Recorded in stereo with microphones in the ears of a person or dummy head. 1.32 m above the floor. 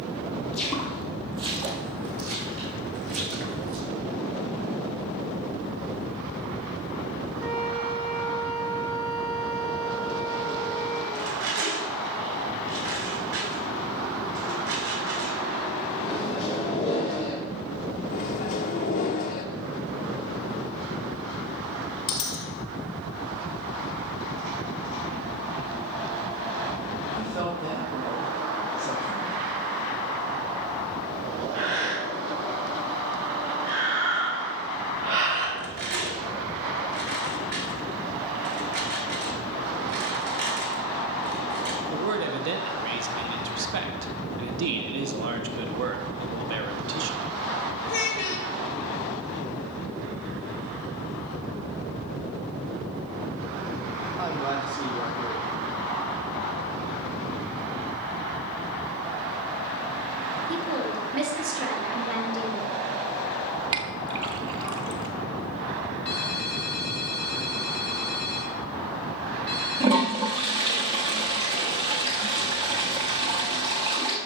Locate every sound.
0.4 s footsteps: 15° left (ahead or behind), 1.5 m; by 3.8 s 65° right (ahead or behind), 4 m
7.4 s a flute: 10° right (ahead or behind), 1.7 m
11.1 s cutlery clinking: 80° right, 3.5 m
16.0 s a microwave: 30° left (ahead or behind), 1.4 m
18.1 s a microwave: 45° left (ahead or behind), 0.7 m
22.1 s a dropped coin: 30° left (ahead or behind), 1.0 m
27.1 s a woman speaking: 50° right (ahead or behind), 1.9 m
31.5 s breathing: 80° right, 4.5 m
35.6 s cutlery clinking: 60° right (ahead or behind), 1.6 m
41.9 s a man speaking: 70° right (ahead or behind), 0.7 m
47.9 s a child speaking: 60° left (ahead or behind), 1.4 m
54.2 s a man speaking: 20° right (ahead or behind), 1.3 m
60.5 s a woman speaking: 75° right (ahead or behind), 2.5 m
63.7 s a clink: 25° right (ahead or behind), 0.5 m
66.0 s a ringtone: 10° left (ahead or behind), 2 m
69.8 s a toilet flushing: 25° right (ahead or behind), 1.0 m